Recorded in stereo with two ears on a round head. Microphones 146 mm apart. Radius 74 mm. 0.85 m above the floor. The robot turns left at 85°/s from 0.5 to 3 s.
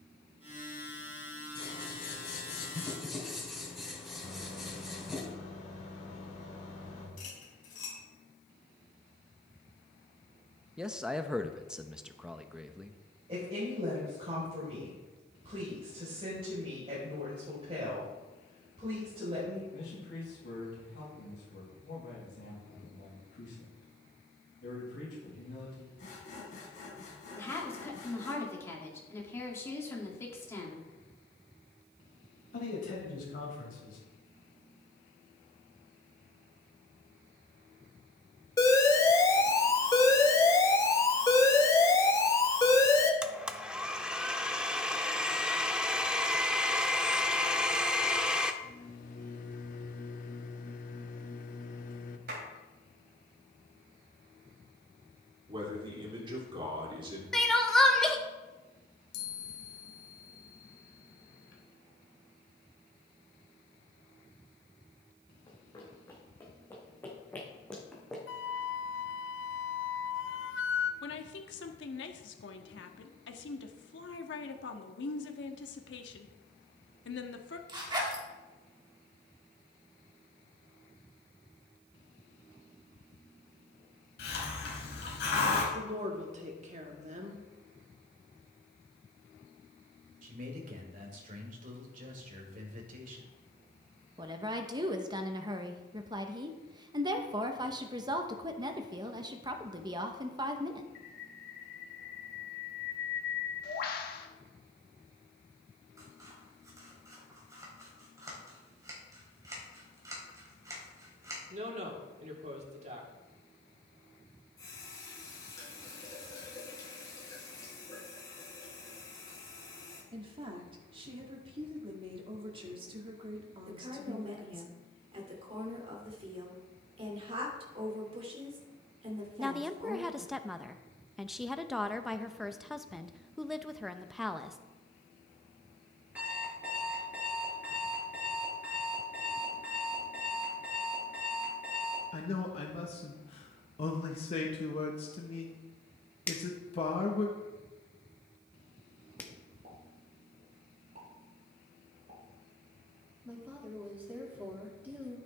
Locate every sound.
1.6 s scissors: 125° left, 3 m; by 5.2 s straight ahead, 3 m
4.2 s a microwave: 45° left (ahead or behind), 4.5 m
7.2 s cutlery clinking: 55° left (ahead or behind), 4.5 m
10.8 s a man speaking: 5° right (ahead or behind), 0.6 m
13.3 s a woman speaking: 35° right (ahead or behind), 4 m
19.7 s a man speaking: 65° left (ahead or behind), 5 m
26.0 s sawing: 50° left (ahead or behind), 3.5 m
27.4 s a woman speaking: 15° left (ahead or behind), 2.5 m
32.5 s a man speaking: 55° left (ahead or behind), 4 m
38.6 s an alarm: 20° left (ahead or behind), 1.1 m
43.2 s a blender: 5° right (ahead or behind), 0.6 m
48.6 s a microwave: 50° left (ahead or behind), 1.0 m
52.3 s a clap: 65° right (ahead or behind), 4.5 m
55.5 s a man speaking: 30° right (ahead or behind), 3 m
57.3 s crying: centre (ahead or behind), 1.0 m
59.1 s a chime: 85° left, 2.5 m
65.5 s running footsteps: 25° left (ahead or behind), 4 m; by 68.2 s 5° left (ahead or behind), 3 m
68.3 s a flute: 75° left (ahead or behind), 0.7 m
71.0 s a woman speaking: 75° left (ahead or behind), 1.3 m
77.7 s a zipper: 25° right (ahead or behind), 2.5 m
84.2 s a hiss: 75° left (ahead or behind), 5 m
85.7 s a woman speaking: 45° right (ahead or behind), 1.4 m
90.2 s a man speaking: 50° right (ahead or behind), 2.5 m
94.2 s a woman speaking: 25° right (ahead or behind), 0.9 m
101.0 s a bird: 60° left (ahead or behind), 1.4 m
106.0 s scissors: 20° right (ahead or behind), 4 m
111.5 s a woman speaking: 40° right (ahead or behind), 1.9 m
114.6 s a running tap: 25° left (ahead or behind), 5.5 m
120.1 s a woman speaking: 30° right (ahead or behind), 1.9 m
123.7 s a woman speaking: 35° right (ahead or behind), 2.5 m
129.4 s a woman speaking: centre (ahead or behind), 0.5 m
136.2 s an alarm clock: 10° right (ahead or behind), 5 m
142.1 s a man speaking: 35° left (ahead or behind), 1.1 m
146.3 s a finger snap: 10° left (ahead or behind), 1.3 m
149.6 s a pop: 45° right (ahead or behind), 4.5 m
153.2 s a woman speaking: 10° right (ahead or behind), 2 m